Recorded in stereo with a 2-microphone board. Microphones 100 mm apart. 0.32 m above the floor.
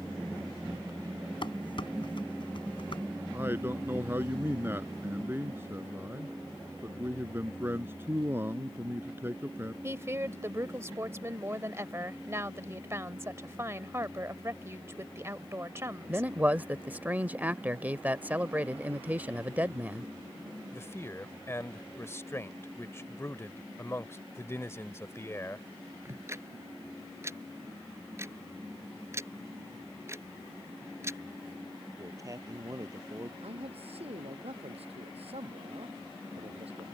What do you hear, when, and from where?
1.4 s dishes clattering: 55° left (ahead or behind)
3.3 s a man speaking: 20° right (ahead or behind)
9.8 s a woman speaking: 25° right (ahead or behind)
16.1 s a man speaking: 15° right (ahead or behind)
20.7 s a man speaking: 25° left (ahead or behind)
26.1 s ticking: 30° right (ahead or behind)
32.0 s a man speaking: 35° right (ahead or behind)
33.4 s a man speaking: 75° right (ahead or behind)